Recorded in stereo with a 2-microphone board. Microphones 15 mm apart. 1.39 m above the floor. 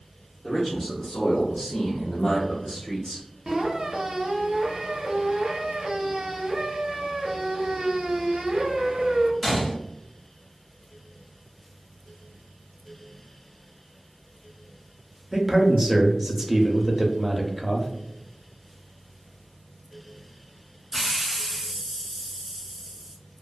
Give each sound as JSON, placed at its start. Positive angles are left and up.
{"t": 0.4, "sound": "a man speaking", "side_deg": 25, "distance_m": 0.8}
{"t": 3.5, "sound": "a squeak", "side_deg": -50, "distance_m": 0.5}
{"t": 9.4, "sound": "a gunshot", "side_deg": 10, "distance_m": 1.0}
{"t": 15.3, "sound": "a man speaking", "side_deg": -20, "distance_m": 0.5}
{"t": 20.9, "sound": "a hiss", "side_deg": -5, "distance_m": 0.6}